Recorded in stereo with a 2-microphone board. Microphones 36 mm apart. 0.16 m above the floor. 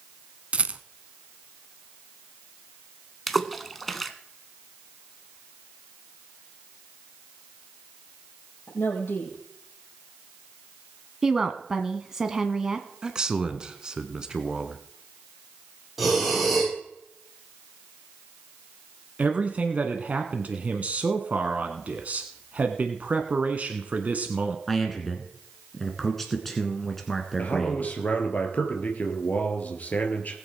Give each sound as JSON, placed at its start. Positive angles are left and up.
{"t": 0.5, "sound": "a rattle", "side_deg": -30, "distance_m": 0.8}
{"t": 3.3, "sound": "a splash", "side_deg": 5, "distance_m": 1.1}
{"t": 8.7, "sound": "a woman speaking", "side_deg": 60, "distance_m": 5.0}
{"t": 11.2, "sound": "a woman speaking", "side_deg": -15, "distance_m": 1.1}
{"t": 13.0, "sound": "a man speaking", "side_deg": -20, "distance_m": 1.4}
{"t": 16.0, "sound": "breathing", "side_deg": 0, "distance_m": 5.0}
{"t": 19.2, "sound": "a man speaking", "side_deg": -40, "distance_m": 1.2}
{"t": 24.7, "sound": "a man speaking", "side_deg": 10, "distance_m": 1.7}
{"t": 27.4, "sound": "a man speaking", "side_deg": 45, "distance_m": 3.0}